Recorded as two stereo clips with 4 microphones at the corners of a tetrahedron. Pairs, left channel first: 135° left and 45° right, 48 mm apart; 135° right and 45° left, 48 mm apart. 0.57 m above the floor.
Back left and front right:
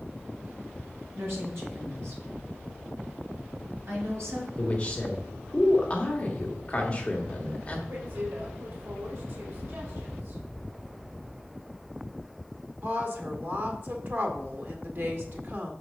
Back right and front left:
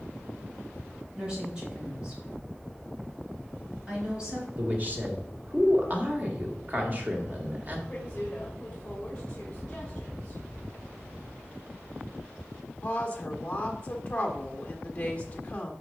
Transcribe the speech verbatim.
nursing chickens. I know some. The witch said, "Who are you, countryman?" And Ritsuda put forward two suggestions. Cause her lots of trouble in the days to come.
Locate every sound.
1.1 s a woman speaking: 25° right, 4.5 m
4.6 s a man speaking: 80° left, 1.8 m
7.9 s a woman speaking: 65° right, 2 m
12.8 s a woman speaking: 80° right, 1.6 m